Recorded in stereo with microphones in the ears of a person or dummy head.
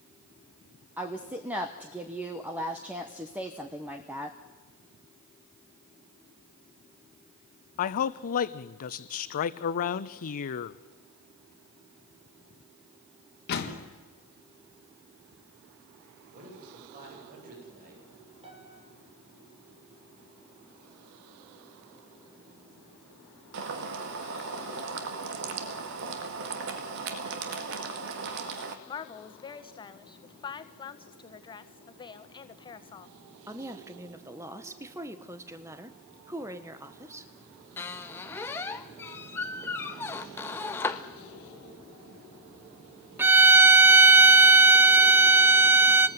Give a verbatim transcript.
I was sitting up to give you a last chance to say something like that. I hope lightning doesn't strike around here. On the afternoon of the loss, before you closed your letter, who were in your office?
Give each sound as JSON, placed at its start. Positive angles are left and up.
{"t": 1.0, "sound": "a woman speaking", "side_deg": -5, "distance_m": 1.0}
{"t": 7.8, "sound": "a man speaking", "side_deg": 45, "distance_m": 1.1}
{"t": 13.5, "sound": "a door slam", "side_deg": 60, "distance_m": 3.5}
{"t": 16.3, "sound": "a man speaking", "side_deg": -45, "distance_m": 9.5}
{"t": 18.4, "sound": "a piano", "side_deg": -30, "distance_m": 6.5}
{"t": 23.5, "sound": "boiling", "side_deg": -55, "distance_m": 1.7}
{"t": 28.9, "sound": "a woman speaking", "side_deg": 25, "distance_m": 1.6}
{"t": 33.5, "sound": "a woman speaking", "side_deg": -10, "distance_m": 1.8}
{"t": 37.8, "sound": "a squeak", "side_deg": 15, "distance_m": 1.3}
{"t": 43.2, "sound": "a violin", "side_deg": -10, "distance_m": 0.5}